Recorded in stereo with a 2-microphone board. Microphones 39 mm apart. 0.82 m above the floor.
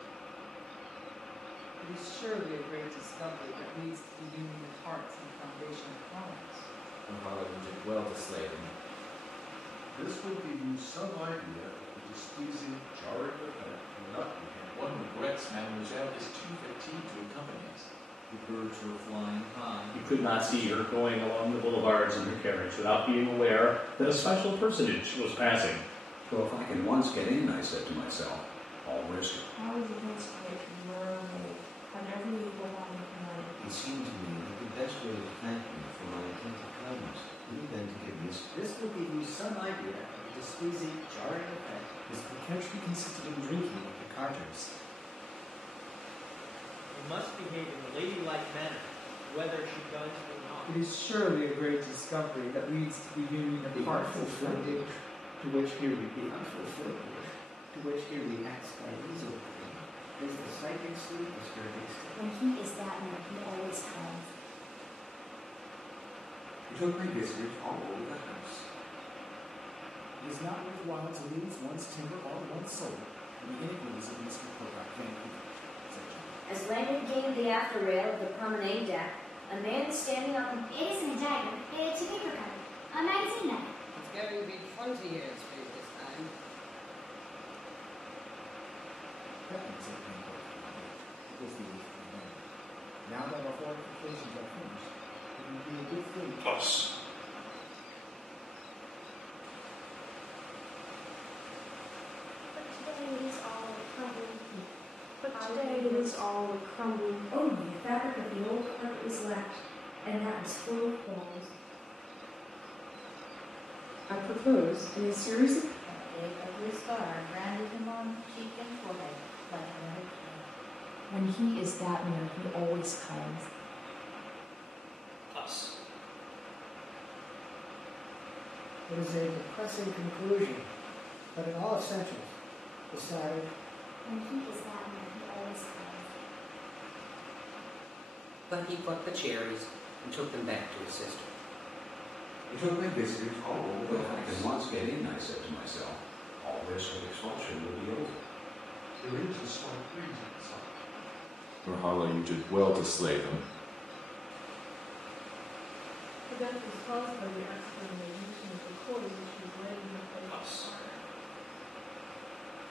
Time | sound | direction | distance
1.8 | a woman speaking | centre (ahead or behind) | 0.6 m
7.1 | a man speaking | 15° right (ahead or behind) | 0.7 m
9.9 | a man speaking | 35° right (ahead or behind) | 0.8 m
14.7 | a man speaking | 10° right (ahead or behind) | 1.2 m
18.3 | a man speaking | centre (ahead or behind) | 0.8 m
19.9 | a man speaking | 55° left (ahead or behind) | 0.8 m
26.3 | a man speaking | 60° left (ahead or behind) | 0.8 m
29.5 | a woman speaking | 15° right (ahead or behind) | 0.9 m
33.6 | a man speaking | 30° right (ahead or behind) | 1.5 m
38.5 | a man speaking | 25° left (ahead or behind) | 1.1 m
42.1 | a man speaking | 15° left (ahead or behind) | 0.6 m
46.9 | a woman speaking | 30° right (ahead or behind) | 0.6 m
50.7 | a woman speaking | 50° left (ahead or behind) | 0.7 m
53.7 | a man speaking | 20° right (ahead or behind) | 0.8 m
56.1 | a man speaking | 35° right (ahead or behind) | 1.3 m
62.1 | a woman speaking | 20° right (ahead or behind) | 0.6 m
66.7 | a man speaking | 30° right (ahead or behind) | 1.8 m
70.2 | a man speaking | 60° right (ahead or behind) | 0.6 m
76.5 | a woman speaking | 10° left (ahead or behind) | 1.5 m
80.7 | a woman speaking | 45° left (ahead or behind) | 1.2 m
84.0 | a man speaking | 10° right (ahead or behind) | 0.5 m
89.5 | a man speaking | centre (ahead or behind) | 0.7 m
96.4 | a man speaking | 40° right (ahead or behind) | 1.0 m
102.6 | a woman speaking | 25° left (ahead or behind) | 0.6 m
105.2 | a woman speaking | 35° right (ahead or behind) | 0.5 m
107.3 | a woman speaking | 15° right (ahead or behind) | 1.2 m
114.1 | a woman speaking | 5° left (ahead or behind) | 1.3 m
115.9 | a woman speaking | 15° right (ahead or behind) | 1.4 m
121.1 | a woman speaking | 10° left (ahead or behind) | 0.5 m
125.3 | a man speaking | 15° right (ahead or behind) | 0.7 m
128.9 | a man speaking | 55° left (ahead or behind) | 0.8 m
134.1 | a woman speaking | 20° right (ahead or behind) | 1.0 m
138.5 | a man speaking | 40° right (ahead or behind) | 0.5 m
142.5 | a man speaking | 10° right (ahead or behind) | 1.8 m
143.9 | a man speaking | 45° left (ahead or behind) | 1.3 m
149.0 | a man speaking | 15° left (ahead or behind) | 1.5 m
151.7 | a man speaking | 20° right (ahead or behind) | 0.5 m
156.3 | a woman speaking | 70° left (ahead or behind) | 1.1 m
160.2 | a man speaking | 10° right (ahead or behind) | 1.5 m